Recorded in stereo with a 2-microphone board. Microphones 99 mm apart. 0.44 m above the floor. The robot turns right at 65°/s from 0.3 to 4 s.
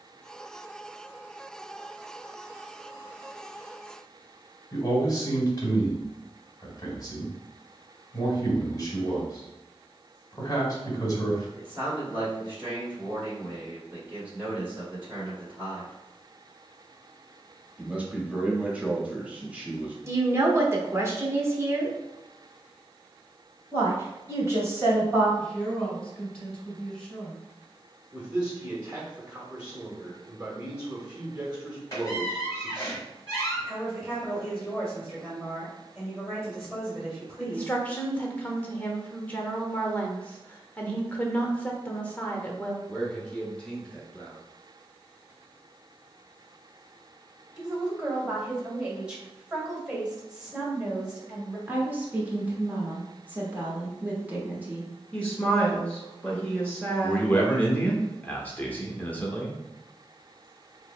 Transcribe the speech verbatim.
You always seemed to me, I fancy, more human than she was. Perhaps because her aff- It sounded like a strange warning wave that gives notice of the turn of the tide. He must be very much altered since she was. Do you know what the question is here? What? You just said about. Here I was content with the assurance. With this, he attacked the copper cylinder, and by means of a few dexterous blows, succeeded. Power of the capital is yours, Mister Dunbar, and you've a right to dispose of it as you please. Instructions had come to him from General Marlanx, and he could not set them aside at will. Where had he obtained that flower? She was a little girl about his own age, freckle-faced, snub-nosed, and... I was speaking to Mamma, said Dolly, with dignity. He smiles, but he is sad. Were you ever an Indian? Asked Stacy innocently.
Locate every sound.
4.7 s a man speaking: 40° left (ahead or behind), 1.5 m
11.6 s a man speaking: 20° right (ahead or behind), 1.5 m
17.8 s a man speaking: 15° right (ahead or behind), 1.2 m
20.1 s a woman speaking: 30° right (ahead or behind), 0.9 m
23.7 s a woman speaking: 30° right (ahead or behind), 1.8 m
25.4 s a woman speaking: 10° left (ahead or behind), 2.0 m
28.1 s a man speaking: 10° right (ahead or behind), 1.3 m
31.9 s a squeak: 35° left (ahead or behind), 1.2 m
33.6 s a woman speaking: 5° right (ahead or behind), 1.7 m
37.4 s a woman speaking: 15° left (ahead or behind), 0.9 m
42.9 s a man speaking: 10° left (ahead or behind), 0.9 m
47.6 s a woman speaking: 10° right (ahead or behind), 1.5 m
51.7 s a woman speaking: 20° right (ahead or behind), 1.1 m
55.1 s a woman speaking: 10° left (ahead or behind), 1.7 m
57.0 s a man speaking: 15° left (ahead or behind), 0.8 m